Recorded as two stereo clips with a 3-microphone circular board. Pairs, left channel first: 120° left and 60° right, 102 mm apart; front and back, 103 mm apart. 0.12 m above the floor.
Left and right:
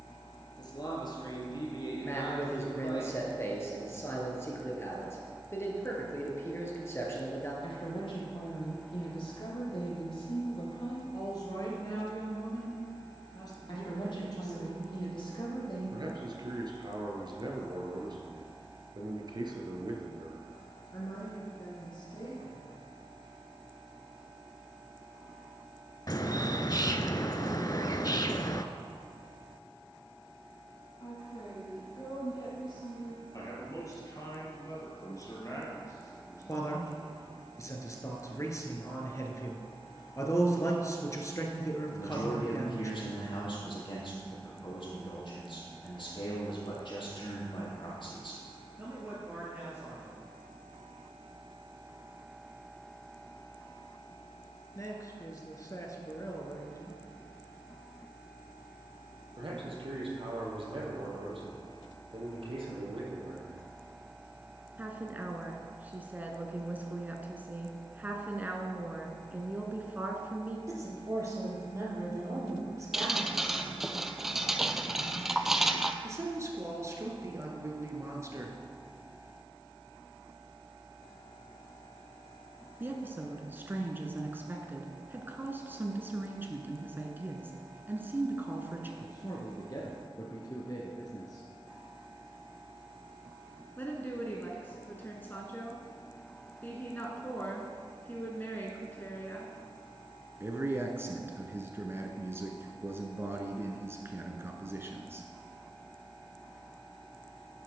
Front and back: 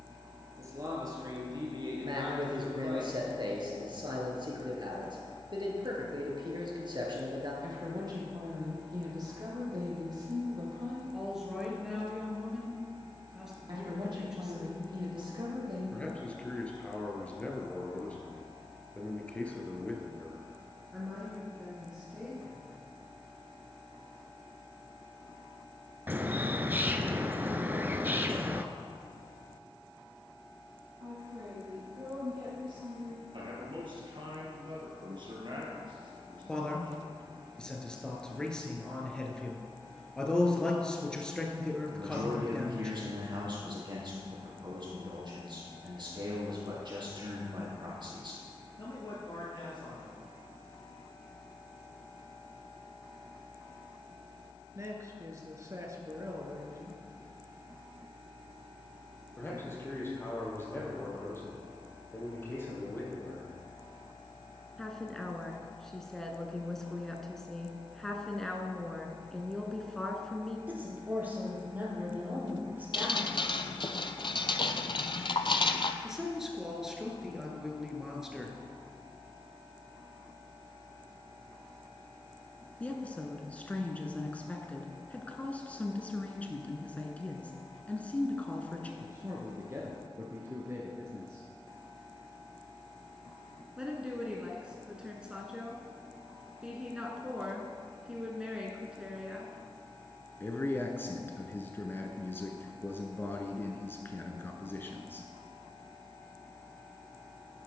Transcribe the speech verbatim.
Matt, with his grim, set face and silence secretly habits, fitted perfectly to Peter's conception of adulthood. After what you finally, you know, discovered that he'd been asleep with a crime? All's right now, young woman? After what you finally, you know, discovered that he... Perhaps his curious power was never more noticeable than in the case of the Wittenberg. I might have been mistaken. Father, he sent his thoughts racing on ahead of him. Are those lights which are striking the earth causing the damage? The majority of peers in the House was against the proposed indulgence, and the scale was but just turned by proxies. Tell me what Bart has on him. Next is the sarsaparilla version. Perhaps his curious power was never more noticeable than in the case of the Wittenberg. Half an hour, she said, looking wistfully out to sea. Half an hour more, and you'll be far from me. This is porcelain, never the only The sudden squall struck the unwieldy monster. The episode, strange as unexpected, had caused some disarrangement in his ideas, and seemed to call for a change. Shortly together would be too big business. Let him do what he likes, returned Sancho. Be he not poor, he would marry Quiteria. Every accent of his dramatic music was embodied in his piano compositions.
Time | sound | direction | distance
0.6 | a man speaking | 135° left | 2.5 m
2.0 | a man speaking | 175° left | 2.5 m
7.6 | a woman speaking | 140° left | 4 m
11.1 | a woman speaking | 100° left | 2 m
13.7 | a woman speaking | 150° left | 3.5 m
15.9 | a man speaking | 70° right | 1.8 m
20.9 | a woman speaking | 100° left | 3 m
26.1 | a bird | 125° left | 0.6 m
31.0 | a woman speaking | 155° left | 3.5 m
33.3 | a man speaking | 165° left | 3 m
36.5 | a man speaking | 80° left | 1.6 m
41.9 | a man speaking | 145° left | 3.5 m
48.8 | a man speaking | straight ahead | 2.0 m
54.8 | a man speaking | 150° left | 1.6 m
59.4 | a man speaking | 65° right | 3 m
64.8 | a woman speaking | 75° right | 1.1 m
70.7 | a woman speaking | 110° right | 3 m
72.9 | dripping | 25° left | 0.6 m
76.0 | a man speaking | 95° right | 1.7 m
82.8 | a woman speaking | 45° right | 1.2 m
89.0 | a man speaking | 135° left | 1.4 m
93.8 | a woman speaking | 120° left | 1.1 m
100.4 | a man speaking | 35° right | 1.2 m